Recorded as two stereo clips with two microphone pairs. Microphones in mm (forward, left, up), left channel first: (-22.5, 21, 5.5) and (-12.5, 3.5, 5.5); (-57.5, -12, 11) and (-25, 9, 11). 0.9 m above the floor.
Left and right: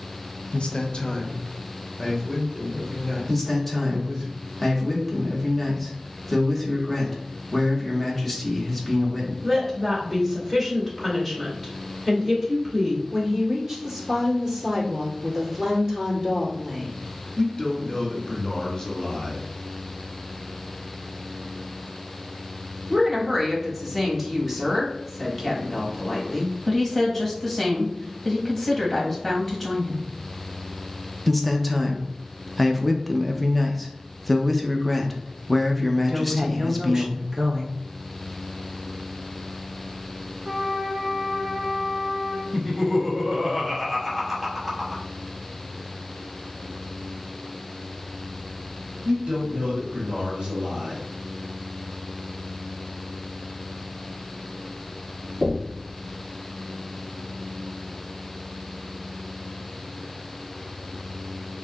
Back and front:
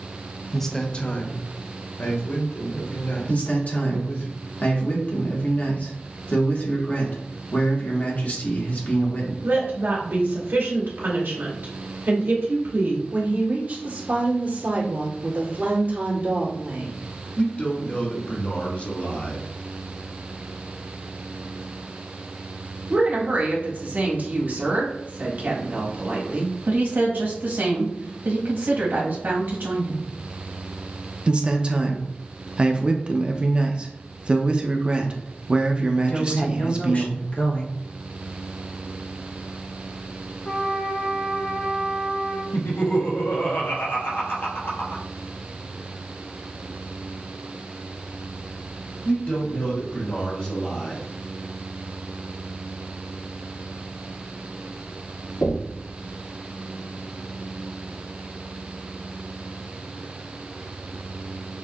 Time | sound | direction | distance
0.5 | a man speaking | 130° left | 0.7 m
3.3 | a man speaking | 165° right | 1.3 m
9.4 | a woman speaking | 15° left | 1.8 m
13.1 | a woman speaking | 10° right | 1.8 m
17.4 | a man speaking | 175° left | 1.8 m
22.9 | a woman speaking | 15° left | 1.2 m
26.7 | a woman speaking | 40° left | 1.4 m
31.3 | a man speaking | 40° left | 0.6 m
36.1 | a woman speaking | 115° right | 0.9 m
40.5 | a trumpet | 95° right | 0.8 m
42.5 | laughter | 140° right | 1.0 m
49.0 | a man speaking | 105° right | 1.4 m
55.4 | knocking | 140° right | 1.5 m